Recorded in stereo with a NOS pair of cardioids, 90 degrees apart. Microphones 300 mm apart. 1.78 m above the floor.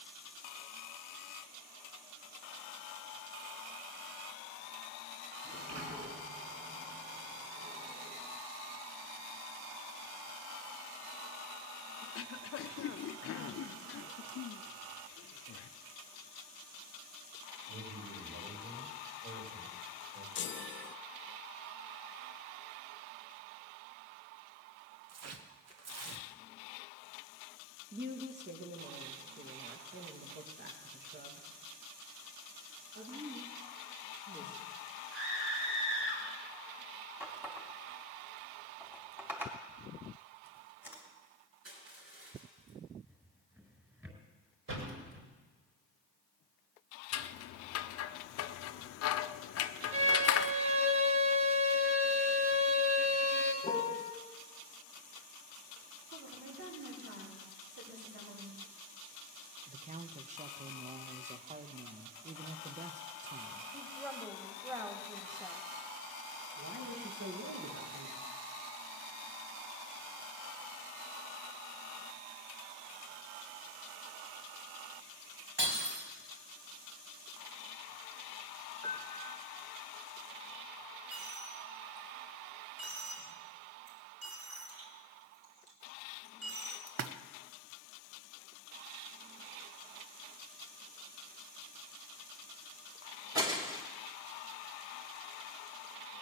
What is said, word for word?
Beauty is taking a moment to relax and in the book back to the shrub. What do you mean? Listen. A hard man, even at the best time. He grumbled and growled to himself. Why are you so worried about him?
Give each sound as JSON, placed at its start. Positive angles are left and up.
{"t": 5.4, "sound": "a sliding door", "azimuth_deg": -65, "distance_m": 6.0}
{"t": 12.0, "sound": "throat clearing", "azimuth_deg": 50, "distance_m": 0.8}
{"t": 17.7, "sound": "a man speaking", "azimuth_deg": -40, "distance_m": 4.5}
{"t": 20.4, "sound": "a chime", "azimuth_deg": 45, "distance_m": 0.5}
{"t": 25.1, "sound": "tearing paper", "azimuth_deg": -60, "distance_m": 1.3}
{"t": 27.9, "sound": "a woman speaking", "azimuth_deg": -35, "distance_m": 2.5}
{"t": 33.0, "sound": "a woman speaking", "azimuth_deg": -35, "distance_m": 3.0}
{"t": 35.1, "sound": "a scream", "azimuth_deg": -65, "distance_m": 4.5}
{"t": 37.2, "sound": "a running tap", "azimuth_deg": -5, "distance_m": 3.5}
{"t": 41.6, "sound": "crushing", "azimuth_deg": -60, "distance_m": 5.5}
{"t": 43.1, "sound": "a drawer", "azimuth_deg": -10, "distance_m": 4.5}
{"t": 44.7, "sound": "a door slam", "azimuth_deg": -50, "distance_m": 5.0}
{"t": 47.1, "sound": "scissors", "azimuth_deg": 60, "distance_m": 0.8}
{"t": 49.9, "sound": "a violin", "azimuth_deg": -25, "distance_m": 1.6}
{"t": 53.6, "sound": "a piano", "azimuth_deg": 20, "distance_m": 1.8}
{"t": 56.1, "sound": "a woman speaking", "azimuth_deg": -60, "distance_m": 5.0}
{"t": 59.7, "sound": "a man speaking", "azimuth_deg": -25, "distance_m": 0.9}
{"t": 63.7, "sound": "a woman speaking", "azimuth_deg": -10, "distance_m": 3.5}
{"t": 66.6, "sound": "a woman speaking", "azimuth_deg": -55, "distance_m": 3.0}
{"t": 75.6, "sound": "breaking glass", "azimuth_deg": -40, "distance_m": 5.0}
{"t": 78.8, "sound": "a piano", "azimuth_deg": -40, "distance_m": 2.5}
{"t": 81.1, "sound": "a dropped coin", "azimuth_deg": -60, "distance_m": 5.0}
{"t": 86.9, "sound": "a splash", "azimuth_deg": -60, "distance_m": 0.9}
{"t": 93.3, "sound": "breaking glass", "azimuth_deg": -15, "distance_m": 3.0}